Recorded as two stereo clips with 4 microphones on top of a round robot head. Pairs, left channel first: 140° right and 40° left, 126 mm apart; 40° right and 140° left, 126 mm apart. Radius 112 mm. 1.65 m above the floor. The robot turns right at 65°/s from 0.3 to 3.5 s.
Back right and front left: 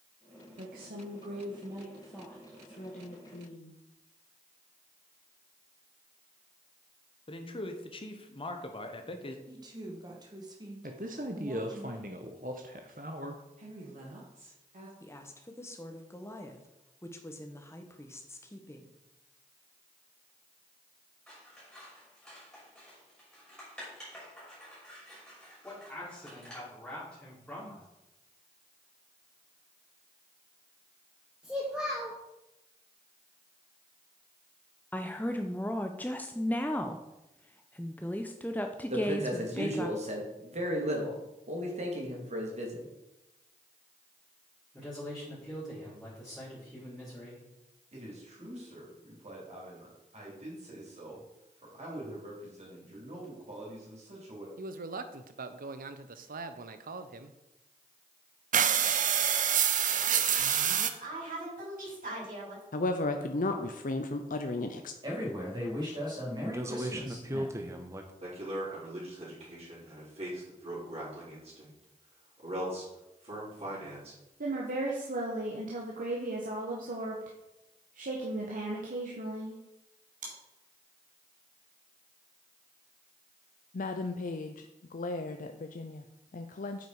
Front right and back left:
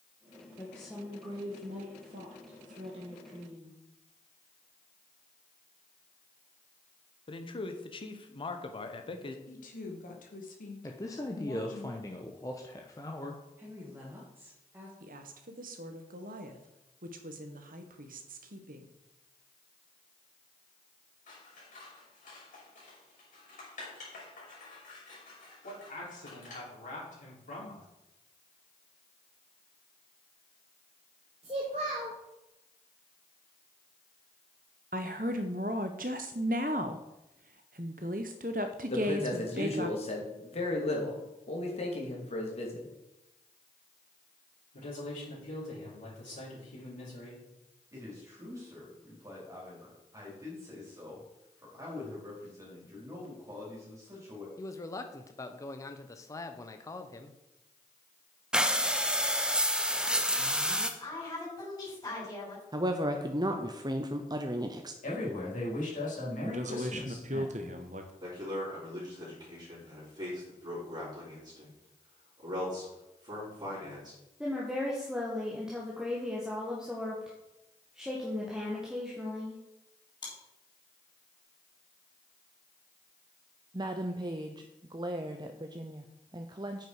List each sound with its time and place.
0.6 s a woman speaking: 30° left, 1.3 m; by 3.8 s 140° right, 1.3 m
7.3 s a man speaking: 90° right, 1.2 m
9.5 s a woman speaking: 20° right, 2 m
10.8 s a man speaking: 25° left, 0.7 m
13.6 s a woman speaking: 65° left, 2.5 m
15.0 s a woman speaking: 150° left, 1.2 m
21.3 s scissors: 55° right, 6 m
25.6 s a man speaking: 60° right, 5 m
31.4 s a child speaking: 120° left, 0.9 m
34.9 s a woman speaking: 145° left, 0.6 m
38.9 s a man speaking: 5° left, 2.5 m
44.7 s a man speaking: 55° right, 5 m
47.9 s a man speaking: 75° left, 4.5 m
54.6 s a man speaking: 30° left, 0.8 m
58.5 s breathing: 55° left, 0.8 m
61.0 s a woman speaking: 20° left, 6.5 m
62.7 s a woman speaking: 160° right, 0.6 m
65.0 s a man speaking: 20° right, 5 m
66.5 s a man speaking: 110° left, 1.0 m
68.2 s a man speaking: 85° left, 4 m
74.4 s a woman speaking: 55° left, 1.5 m
80.2 s chewing: 15° left, 3 m
83.7 s a woman speaking: 160° right, 0.5 m